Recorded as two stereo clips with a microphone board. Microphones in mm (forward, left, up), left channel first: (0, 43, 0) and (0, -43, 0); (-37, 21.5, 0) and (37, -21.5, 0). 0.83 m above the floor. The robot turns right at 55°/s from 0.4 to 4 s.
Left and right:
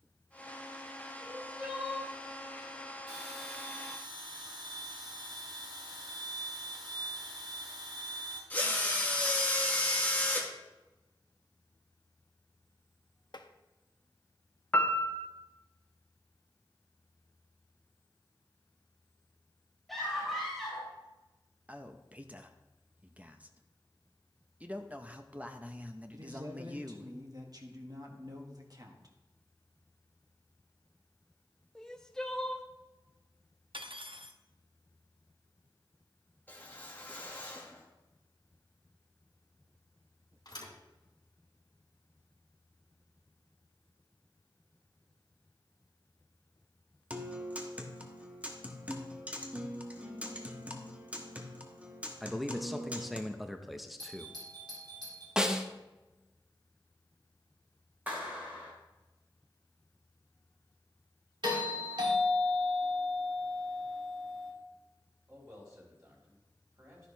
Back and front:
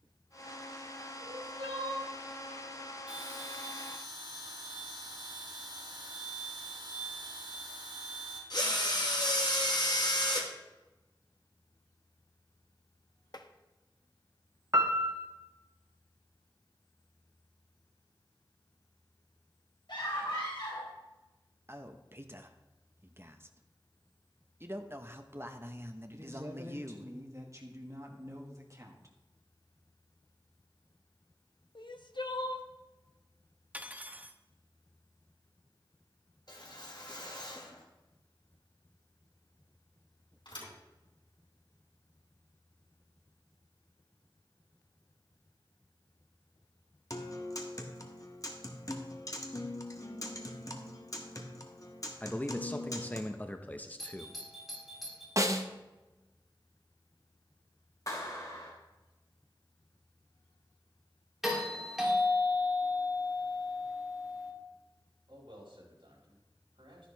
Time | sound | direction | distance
1.2 | crying | 35° right | 2.5 m
3.1 | a bell | 110° right | 5 m
8.5 | a drill | 155° left | 1.5 m
13.3 | tapping | 115° left | 0.8 m
14.7 | a piano | 20° left | 0.8 m
19.9 | a scream | 175° left | 5 m
21.7 | a man speaking | 35° right | 0.7 m
26.1 | a man speaking | 70° right | 1.5 m
31.8 | crying | 175° left | 0.7 m
33.7 | cutlery clinking | 105° right | 0.6 m
36.5 | a whoosh | 155° left | 1.6 m
40.5 | a thud | 130° left | 4 m
47.1 | a guitar | 165° right | 1.1 m
52.2 | a man speaking | straight behind | 0.7 m
54.0 | a doorbell | 115° right | 3.5 m
55.4 | a snare drum | 10° right | 0.7 m
58.1 | a clap | 160° right | 3.5 m
61.4 | a doorbell | 115° right | 2.5 m
65.3 | a man speaking | 35° right | 4 m